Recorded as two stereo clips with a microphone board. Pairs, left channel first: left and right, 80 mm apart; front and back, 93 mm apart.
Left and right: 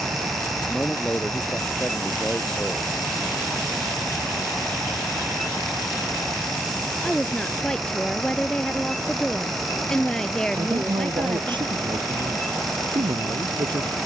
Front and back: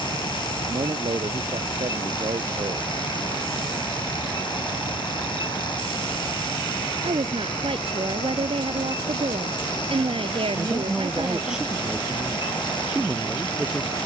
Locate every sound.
0.7 s a man speaking: 165° left
7.0 s a woman speaking: 170° left
10.6 s a man speaking: 100° right